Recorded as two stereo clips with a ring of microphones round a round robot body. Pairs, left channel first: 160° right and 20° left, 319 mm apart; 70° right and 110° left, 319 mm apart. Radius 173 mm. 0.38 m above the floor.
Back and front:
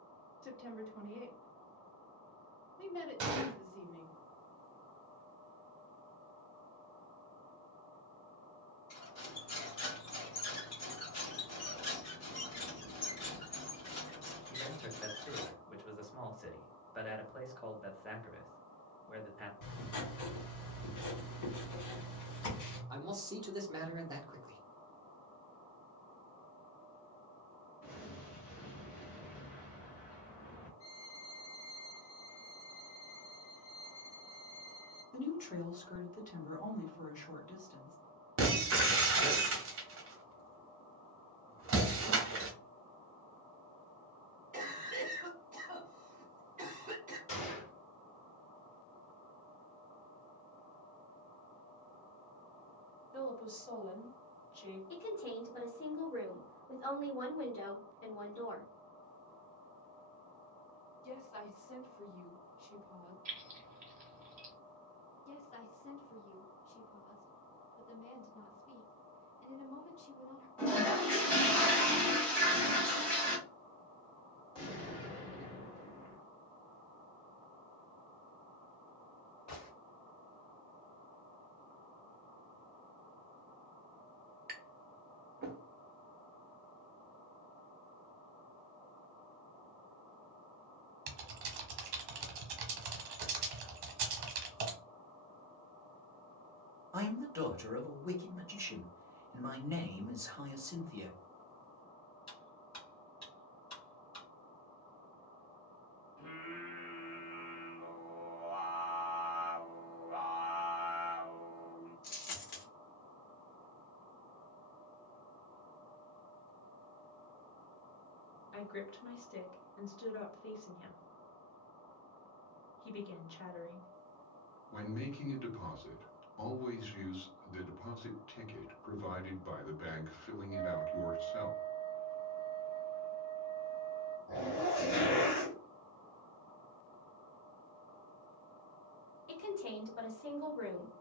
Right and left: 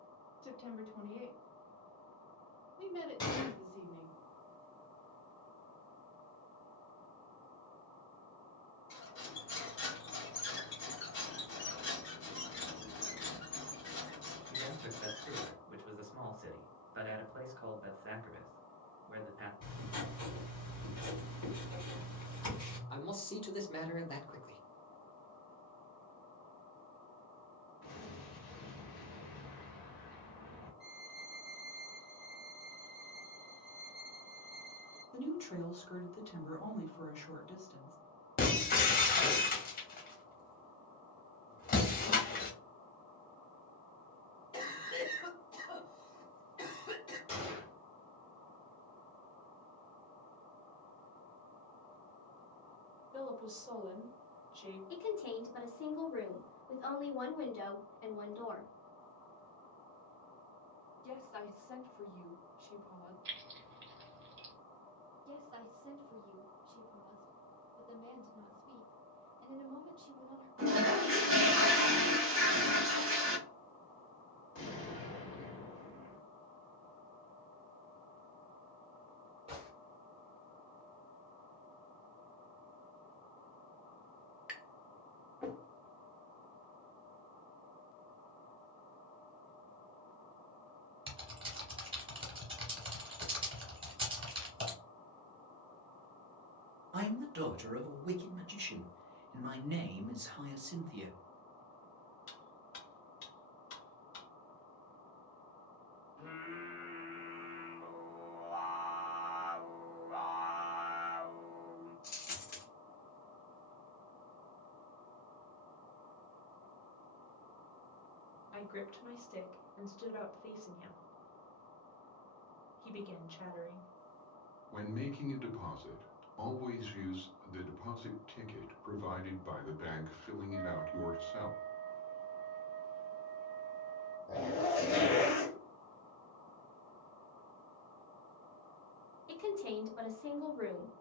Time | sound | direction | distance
0.4 | a woman speaking | 130° right | 1.6 m
3.2 | a gunshot | 10° left | 0.7 m
8.9 | cutlery clinking | 120° right | 1.6 m
14.5 | a man speaking | 115° left | 0.9 m
19.6 | writing | 145° right | 1.8 m
22.9 | a man speaking | 30° right | 0.8 m
27.8 | an explosion | 90° right | 1.2 m
30.8 | a violin | 130° left | 1.1 m
35.1 | a woman speaking | 120° right | 1.2 m
38.4 | breaking glass | 10° right | 0.8 m
44.5 | a cough | 10° right | 1.3 m
47.3 | a gunshot | 130° right | 1.7 m
53.1 | a woman speaking | straight behind | 1.5 m
54.9 | a woman speaking | 95° right | 1.1 m
61.0 | a woman speaking | 125° right | 1.7 m
63.2 | keys jangling | 75° left | 0.8 m
65.3 | a woman speaking | 165° left | 0.8 m
70.6 | a toilet flushing | 120° left | 1.1 m
74.5 | an explosion | 100° right | 1.6 m
79.5 | a gunshot | straight behind | 1.1 m
84.5 | tapping | 30° left | 0.8 m
91.1 | typing on a keyboard | 40° left | 0.7 m
96.9 | a man speaking | 95° left | 0.9 m
102.3 | cutlery clinking | 85° right | 1.7 m
106.2 | singing | 145° right | 1.4 m
112.0 | a dropped coin | 130° right | 1.1 m
118.5 | a woman speaking | 125° right | 1.1 m
124.7 | a man speaking | 150° right | 1.1 m
130.5 | a flute | 160° right | 0.8 m
134.3 | a zipper | 130° right | 1.3 m
139.3 | a woman speaking | 145° right | 1.2 m